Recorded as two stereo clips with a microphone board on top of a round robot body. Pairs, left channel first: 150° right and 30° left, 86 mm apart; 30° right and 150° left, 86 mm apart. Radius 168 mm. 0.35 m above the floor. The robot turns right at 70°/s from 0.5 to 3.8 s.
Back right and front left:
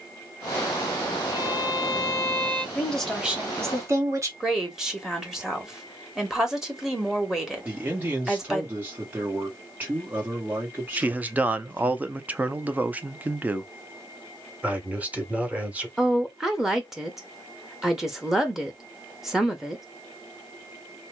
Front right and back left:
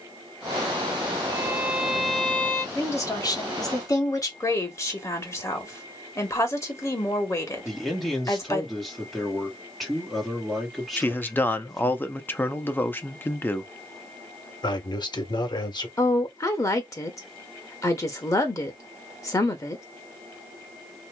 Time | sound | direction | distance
1.3 | a violin | straight behind | 1.9 m
2.8 | a woman speaking | 80° right | 2.0 m
4.4 | a woman speaking | 50° right | 1.6 m
7.7 | a man speaking | 60° left | 1.6 m
11.0 | a man speaking | 10° right | 0.8 m
14.6 | a man speaking | 40° right | 1.4 m
16.0 | a woman speaking | 55° right | 1.2 m